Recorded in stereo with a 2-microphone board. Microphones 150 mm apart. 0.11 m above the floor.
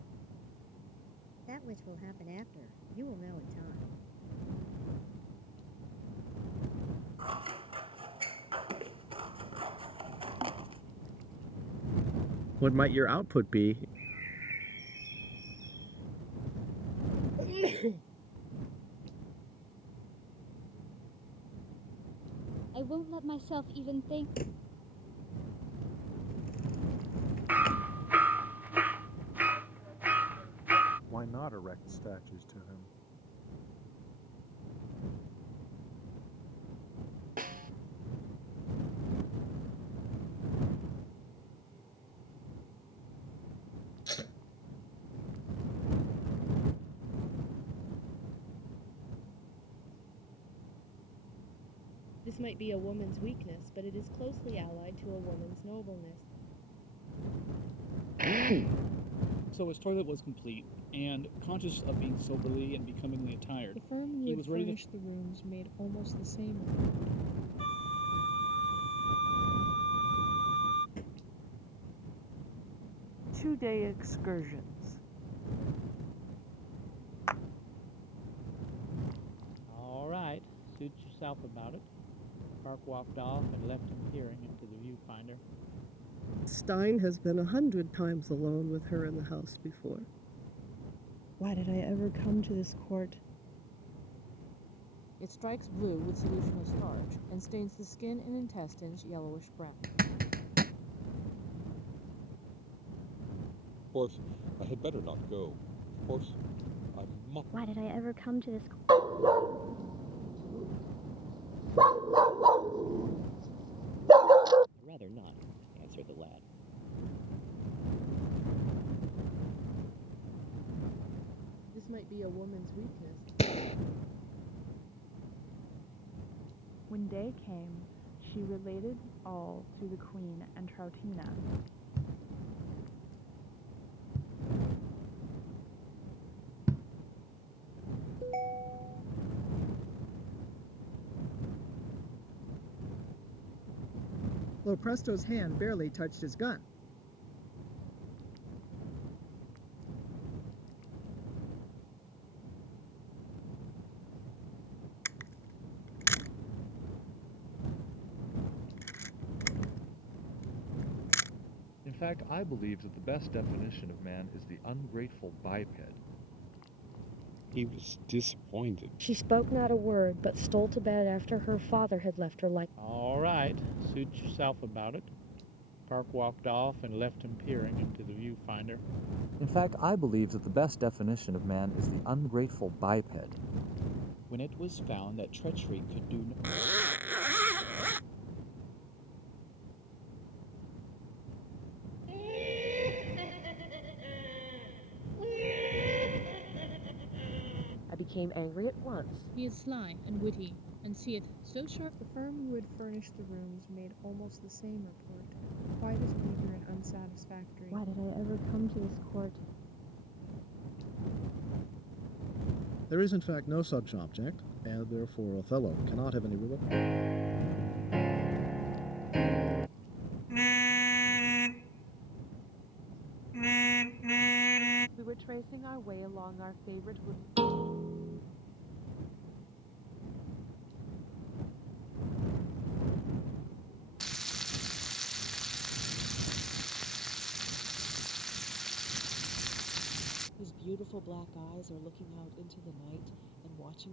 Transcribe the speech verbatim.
That which will happen after, you will know in time. What might your output be? I won't let myself even think. Why not erect statues to him? This might be a woman's weakness, but it is closely allied to a woman's nobleness. So his toilet was complete, and conscious of being soberly and becomingly attired, the firm who he was ready to furnish the rooms made almost the same room. Two-day excursions. All right, suit yourself about it. Park walked off and left him peering into the viewfinder. Stein has been a hundred times alone with her in the house before. Why did I ever come to this court? It strikes blue with solution of starch and stains the skin and intestines yellowish brown. Of course, I had better not go. Of course, I must. Why did I ever come to this court? Rather not, answered the lad. This might be a woman's weakness. When day came, she related all to the queen and Troutina. Lopresto's hand barely touched his gun. In fact, I believe that the best definition of man is the ungrateful biped. He was disappointed. She spoke not a word, but stole to bed after her father had left her like... All right, suit yourself about it. Park walked off and left him peering into the viewfinder. In fact, I believe that the best definition of man is the ungrateful biped. When it was found that treachery could do no... became angry at once. He is sly and witty, and see it so sharp. The firm who had furnished the rooms made almost the same report, quite as meager and unsatisfactory. Why did I ever come to this court? There is in fact no such object, and therefore Othello cannot have any relation. We were tracing our way along our favorite route. His beautiful black eyes are looking out into the night and watching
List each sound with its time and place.
1.5 s a woman speaking: 65° right (ahead or behind); by 4.0 s 70° right (ahead or behind)
7.2 s scissors: 35° right (ahead or behind)
12.6 s a man speaking: 15° right (ahead or behind)
13.9 s a bird: 20° right (ahead or behind)
17.4 s a sneeze: 45° right (ahead or behind)
22.7 s a woman speaking: 40° right (ahead or behind)
24.4 s a drawer: 80° left
27.5 s hammering: 10° right (ahead or behind)
31.1 s a man speaking: 25° left (ahead or behind)
37.4 s a snare drum: 70° right (ahead or behind)
44.1 s tape being pulled: 25° left (ahead or behind)
52.2 s a woman speaking: 50° left (ahead or behind)
58.2 s a drill: 70° right (ahead or behind)
59.5 s a man speaking: 65° left (ahead or behind)
63.8 s a woman speaking: 45° left (ahead or behind)
67.6 s a flute: 40° left (ahead or behind)
71.0 s a drawer: 65° left (ahead or behind)
73.3 s a woman speaking: 15° right (ahead or behind)
77.3 s a clap: 15° left (ahead or behind)
79.7 s a man speaking: 50° left (ahead or behind)
86.5 s a woman speaking: 15° right (ahead or behind)
91.4 s a woman speaking: 15° left (ahead or behind)
95.2 s a woman speaking: 45° left (ahead or behind)
99.8 s a zipper: 85° right
103.9 s a man speaking: 50° right (ahead or behind)
107.5 s a woman speaking: 10° right (ahead or behind)
108.9 s a dog barking: 30° right (ahead or behind)
114.8 s a man speaking: 65° right (ahead or behind)
121.7 s a woman speaking: 65° right (ahead or behind)
123.4 s a gunshot: 45° left (ahead or behind)
126.9 s a woman speaking: 15° left (ahead or behind)
132.0 s a thud: 20° right (ahead or behind)
138.2 s a ringtone: 55° right (ahead or behind)
144.7 s a woman speaking: 20° left (ahead or behind)
155.1 s a camera shutter: 15° left (ahead or behind)
161.8 s a man speaking: 75° left (ahead or behind)
167.6 s a man speaking: 50° right (ahead or behind)
169.0 s a woman speaking: 60° right (ahead or behind)
172.8 s a man speaking: 60° right (ahead or behind)
179.4 s a man speaking: 35° right (ahead or behind)
184.3 s a man speaking: 55° left (ahead or behind)
186.4 s a zipper: 15° right (ahead or behind)
192.1 s laughter: 60° right (ahead or behind)
197.9 s a woman speaking: 30° left (ahead or behind)
199.4 s a woman speaking: 40° right (ahead or behind)
202.0 s a woman speaking: 75° right (ahead or behind)
207.7 s a woman speaking: 30° right (ahead or behind)
212.9 s a man speaking: 35° left (ahead or behind)
216.7 s a piano: 5° right (ahead or behind)
220.3 s a car horn: 15° left (ahead or behind)
225.0 s a woman speaking: 30° right (ahead or behind)
227.4 s a piano: 40° right (ahead or behind)
234.0 s frying: centre (ahead or behind)
240.4 s a woman speaking: 40° left (ahead or behind)